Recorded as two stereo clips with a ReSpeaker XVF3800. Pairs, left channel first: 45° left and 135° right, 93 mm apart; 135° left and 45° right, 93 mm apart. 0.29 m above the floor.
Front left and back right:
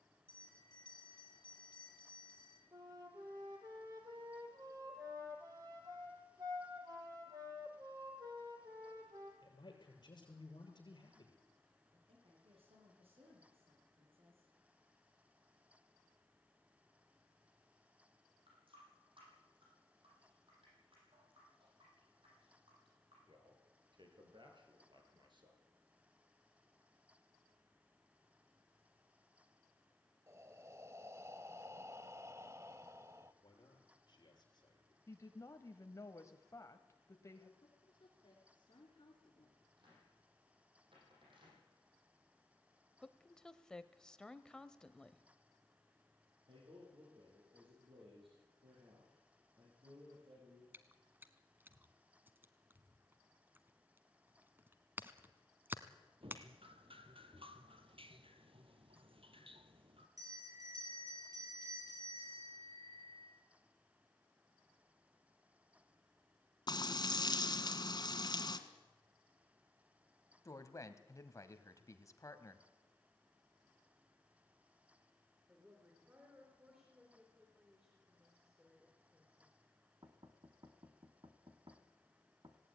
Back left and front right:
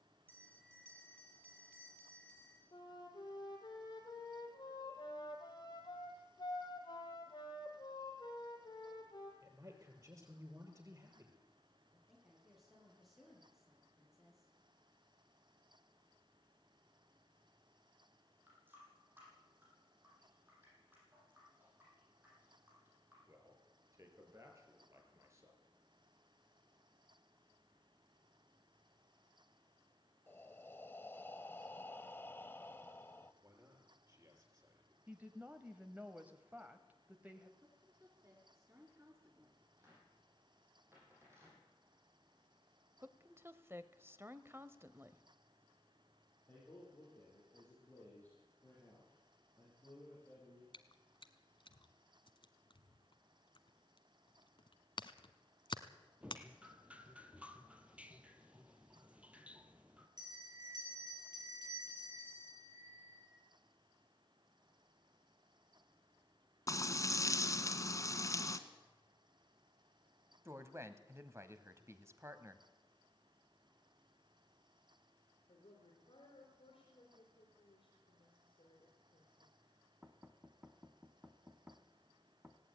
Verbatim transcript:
It might come just when you want it to be happy. I think I hear someone pursuing that sound, Princess. Well, take a bachelor like myself. Why not? She asks excited. He did not even know as a fact that they had... Hook until thick, stirring constantly. They both looked at it as the blaze went out and flew a feather. George went and invited her to be his partner. It will require a portion of the cooking which is necessary at present.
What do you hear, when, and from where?
0.3 s a bell: 20° left, 3 m
2.7 s a flute: 175° left, 3.5 m
9.4 s a man speaking: 5° left, 6 m
11.9 s a woman speaking: 135° right, 8.5 m
18.5 s a running tap: 115° right, 7.5 m
23.3 s a man speaking: 105° right, 5 m
30.3 s breathing: 170° right, 0.9 m
33.4 s a man speaking: 5° left, 6.5 m
35.1 s a woman speaking: 15° left, 1.2 m
37.6 s a woman speaking: 15° left, 4 m
39.8 s a cupboard door: 105° right, 9 m
43.0 s a woman speaking: 30° right, 1.0 m
46.5 s a man speaking: 155° right, 9 m
50.7 s chewing: 160° left, 1.3 m
56.2 s dripping: 120° right, 1.3 m
60.2 s a bell: 85° right, 8 m
66.7 s frying: 85° left, 1.4 m
70.5 s a woman speaking: 5° left, 1.6 m
75.5 s a woman speaking: 150° left, 4.5 m
80.0 s knocking: 115° right, 1.7 m